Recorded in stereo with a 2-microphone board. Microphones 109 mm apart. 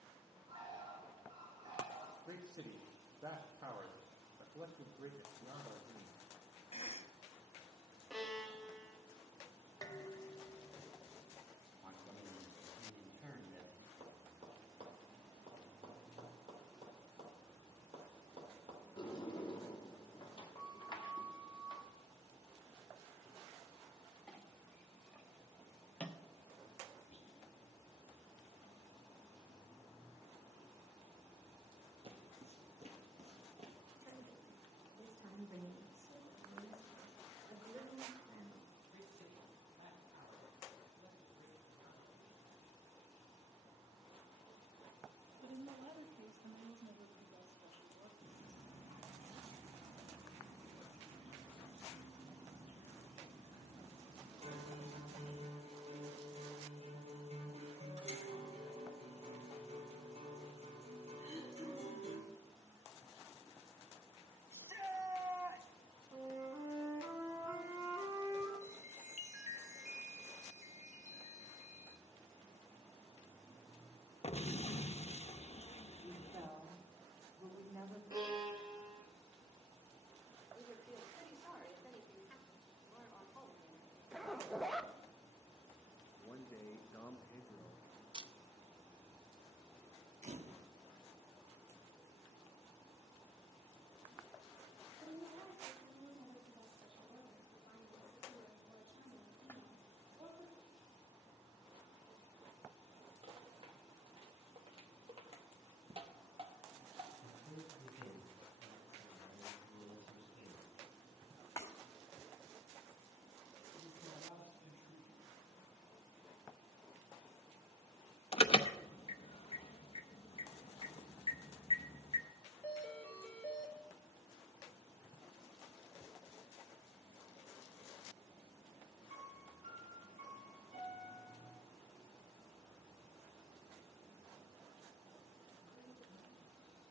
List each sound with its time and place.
0.5 s a bird: 50° right (ahead or behind), 5.5 m
2.3 s a man speaking: 35° right (ahead or behind), 1.3 m
6.7 s a cough: 60° left (ahead or behind), 0.7 m
8.1 s a violin: centre (ahead or behind), 1.3 m
9.8 s dishes clattering: 30° left (ahead or behind), 0.7 m
11.8 s a man speaking: 15° right (ahead or behind), 2.0 m
14.0 s tapping: 65° right (ahead or behind), 2.5 m
19.0 s a sliding door: 40° left (ahead or behind), 1.3 m
24.3 s a clink: 10° left (ahead or behind), 0.8 m
27.1 s whispering: 70° left (ahead or behind), 1.1 m
32.0 s footsteps: 55° right (ahead or behind), 2 m; by 33.7 s 75° right (ahead or behind), 3 m
34.0 s a woman speaking: 30° right (ahead or behind), 3 m
38.9 s a man speaking: 80° right, 5.5 m
45.4 s a woman speaking: 70° right (ahead or behind), 1.3 m
48.2 s dripping: 65° right (ahead or behind), 6.5 m
54.4 s a guitar: 70° right (ahead or behind), 3.5 m
61.2 s throat clearing: 75° right (ahead or behind), 7.5 m
64.5 s a shout: 20° right (ahead or behind), 1.6 m
66.1 s a flute: 30° right (ahead or behind), 3 m
68.6 s a chime: 80° left, 1.0 m
74.2 s an explosion: 65° left (ahead or behind), 0.6 m
76.0 s a woman speaking: 25° right (ahead or behind), 1.8 m
78.1 s a violin: 35° right (ahead or behind), 3 m
80.5 s a woman speaking: centre (ahead or behind), 1.9 m
84.1 s a zipper: centre (ahead or behind), 0.7 m
86.2 s a man speaking: 20° left (ahead or behind), 0.7 m
88.1 s a camera shutter: 45° right (ahead or behind), 0.5 m
90.2 s a camera shutter: 75° right (ahead or behind), 0.9 m
95.0 s a woman speaking: 50° right (ahead or behind), 5.5 m
99.5 s a splash: 15° left (ahead or behind), 1.5 m
103.2 s a rattle: 55° right (ahead or behind), 0.9 m
107.2 s a man speaking: 80° right, 4 m
111.6 s breaking glass: 25° left (ahead or behind), 2.5 m
113.7 s a man speaking: 80° right, 5 m
118.3 s an alarm: 55° left (ahead or behind), 0.5 m
122.6 s a doorbell: 15° left (ahead or behind), 1.5 m
129.1 s a piano: 75° right (ahead or behind), 5 m
135.6 s a man speaking: 85° right, 4 m